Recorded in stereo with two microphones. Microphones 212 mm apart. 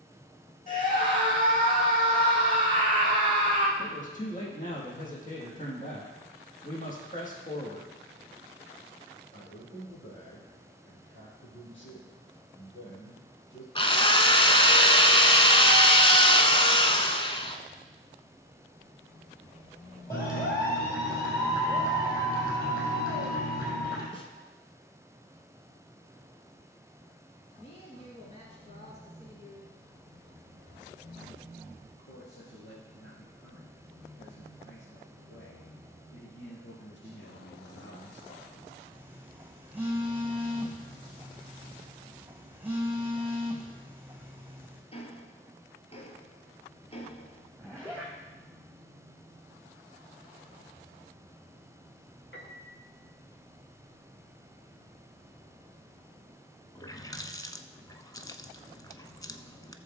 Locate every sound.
0.7 s a scream: 40° left (ahead or behind), 6 m
3.8 s a man speaking: 40° left (ahead or behind), 5 m
9.3 s a man speaking: 65° left (ahead or behind), 5 m
13.8 s a drill: 25° left (ahead or behind), 1.0 m
20.1 s a clap: 15° left (ahead or behind), 4.5 m
24.1 s a snare drum: 30° left (ahead or behind), 1.6 m
27.6 s a woman speaking: 30° left (ahead or behind), 2 m
31.8 s a man speaking: 60° left (ahead or behind), 3.5 m
37.0 s a man speaking: 60° left (ahead or behind), 3 m
38.9 s a phone buzzing: 10° right (ahead or behind), 2 m
44.9 s ticking: 30° left (ahead or behind), 1.4 m
47.6 s a zipper: 10° left (ahead or behind), 5 m
52.3 s a piano: 60° left (ahead or behind), 4.5 m
56.8 s a running tap: 20° left (ahead or behind), 0.7 m